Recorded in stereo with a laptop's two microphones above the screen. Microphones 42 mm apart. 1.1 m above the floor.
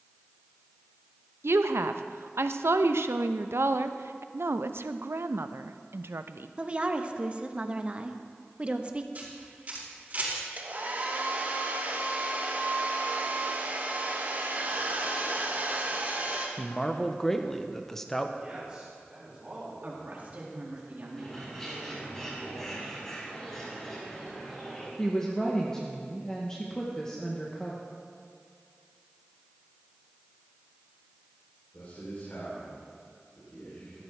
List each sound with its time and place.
1.4 s a woman speaking: 85° right, 0.6 m
4.3 s a woman speaking: 75° right (ahead or behind), 0.5 m
6.6 s a woman speaking: 30° right (ahead or behind), 1.0 m
9.2 s a camera shutter: 40° right (ahead or behind), 4.5 m
10.6 s a hair dryer: 45° right (ahead or behind), 1.7 m
16.6 s a man speaking: 10° left (ahead or behind), 0.7 m
18.4 s a man speaking: 20° right (ahead or behind), 4 m
19.8 s a woman speaking: 40° right (ahead or behind), 2 m
21.2 s a bird: 15° left (ahead or behind), 4 m
25.0 s a woman speaking: 20° left (ahead or behind), 1.0 m
31.7 s a man speaking: 45° left (ahead or behind), 3.5 m